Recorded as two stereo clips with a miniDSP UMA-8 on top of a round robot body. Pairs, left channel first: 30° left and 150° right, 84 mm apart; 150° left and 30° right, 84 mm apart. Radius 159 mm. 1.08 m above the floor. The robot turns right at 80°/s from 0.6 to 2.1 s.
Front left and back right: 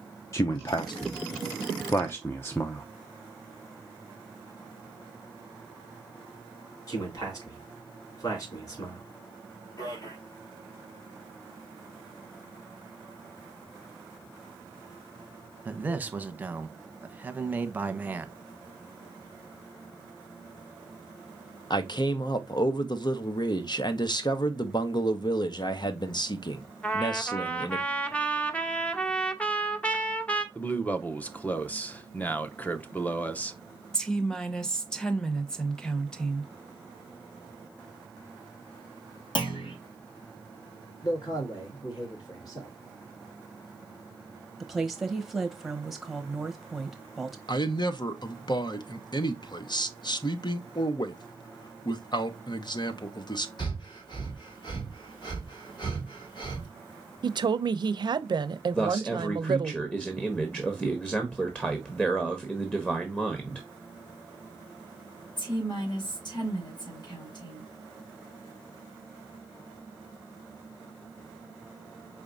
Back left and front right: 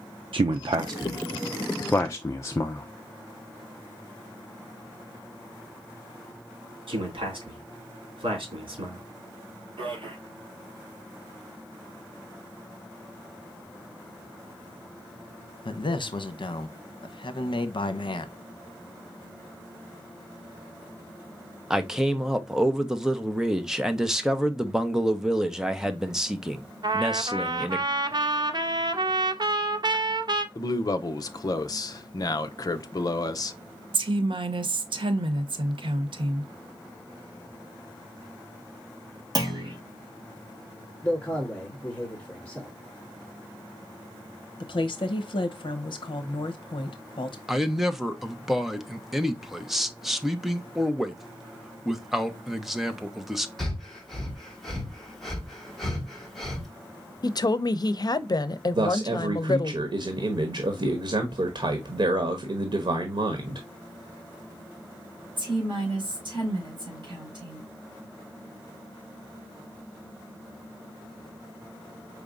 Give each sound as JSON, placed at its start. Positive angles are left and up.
{"t": 0.3, "sound": "a man speaking", "azimuth_deg": -25, "distance_m": 0.6}
{"t": 6.9, "sound": "a man speaking", "azimuth_deg": -15, "distance_m": 3.0}
{"t": 9.8, "sound": "a man speaking", "azimuth_deg": -15, "distance_m": 3.5}
{"t": 15.7, "sound": "a man speaking", "azimuth_deg": 140, "distance_m": 0.9}
{"t": 21.7, "sound": "a man speaking", "azimuth_deg": 55, "distance_m": 0.9}
{"t": 26.8, "sound": "a trumpet", "azimuth_deg": -45, "distance_m": 0.9}
{"t": 30.6, "sound": "a man speaking", "azimuth_deg": 105, "distance_m": 0.6}
{"t": 33.9, "sound": "a woman speaking", "azimuth_deg": -50, "distance_m": 0.8}
{"t": 39.4, "sound": "a clunk", "azimuth_deg": 10, "distance_m": 1.7}
{"t": 41.0, "sound": "a man speaking", "azimuth_deg": 70, "distance_m": 1.9}
{"t": 44.6, "sound": "a woman speaking", "azimuth_deg": 120, "distance_m": 0.9}
{"t": 47.5, "sound": "a man speaking", "azimuth_deg": 55, "distance_m": 0.9}
{"t": 53.6, "sound": "breathing", "azimuth_deg": 60, "distance_m": 2.0}
{"t": 57.2, "sound": "a woman speaking", "azimuth_deg": -175, "distance_m": 0.6}
{"t": 58.7, "sound": "a man speaking", "azimuth_deg": -45, "distance_m": 1.0}
{"t": 65.4, "sound": "a woman speaking", "azimuth_deg": -5, "distance_m": 3.0}